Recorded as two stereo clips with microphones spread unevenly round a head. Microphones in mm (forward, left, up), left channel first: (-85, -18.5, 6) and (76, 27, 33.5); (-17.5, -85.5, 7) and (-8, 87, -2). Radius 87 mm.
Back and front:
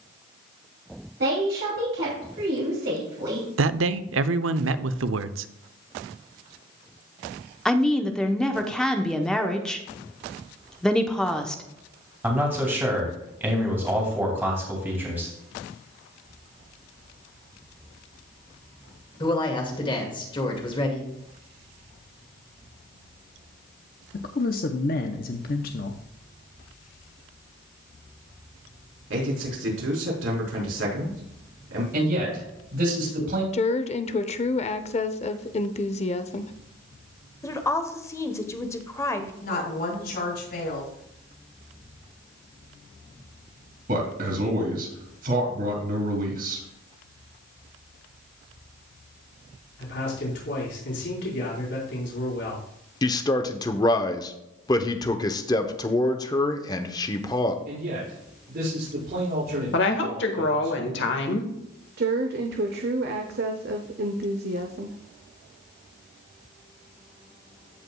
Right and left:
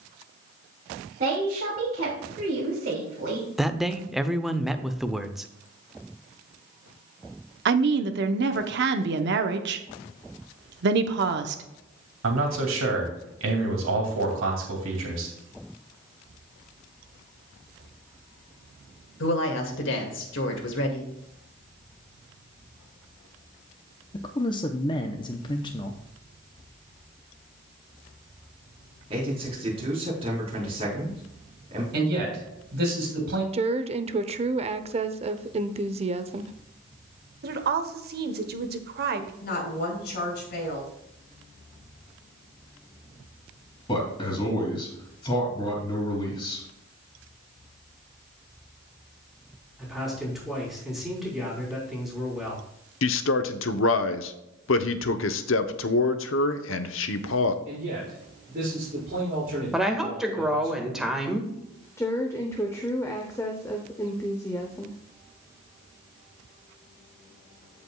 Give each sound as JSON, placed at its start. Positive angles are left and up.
{"t": 1.2, "sound": "a woman speaking", "azimuth_deg": 45, "distance_m": 3.0}
{"t": 3.6, "sound": "a man speaking", "azimuth_deg": 0, "distance_m": 0.6}
{"t": 7.7, "sound": "a woman speaking", "azimuth_deg": 105, "distance_m": 0.9}
{"t": 12.2, "sound": "a man speaking", "azimuth_deg": 95, "distance_m": 2.5}
{"t": 19.2, "sound": "a woman speaking", "azimuth_deg": -100, "distance_m": 2.0}
{"t": 24.1, "sound": "a man speaking", "azimuth_deg": -140, "distance_m": 0.7}
{"t": 29.1, "sound": "a man speaking", "azimuth_deg": 25, "distance_m": 4.5}
{"t": 31.9, "sound": "a man speaking", "azimuth_deg": 50, "distance_m": 5.5}
{"t": 33.5, "sound": "a woman speaking", "azimuth_deg": 145, "distance_m": 0.8}
{"t": 37.4, "sound": "a woman speaking", "azimuth_deg": 120, "distance_m": 1.2}
{"t": 39.4, "sound": "a woman speaking", "azimuth_deg": -125, "distance_m": 5.0}
{"t": 43.9, "sound": "a man speaking", "azimuth_deg": -25, "distance_m": 3.0}
{"t": 49.8, "sound": "a man speaking", "azimuth_deg": 175, "distance_m": 3.5}
{"t": 53.0, "sound": "a man speaking", "azimuth_deg": -95, "distance_m": 0.9}
{"t": 57.6, "sound": "a man speaking", "azimuth_deg": 45, "distance_m": 5.0}
{"t": 59.7, "sound": "a woman speaking", "azimuth_deg": 175, "distance_m": 1.7}
{"t": 62.0, "sound": "a woman speaking", "azimuth_deg": -20, "distance_m": 0.8}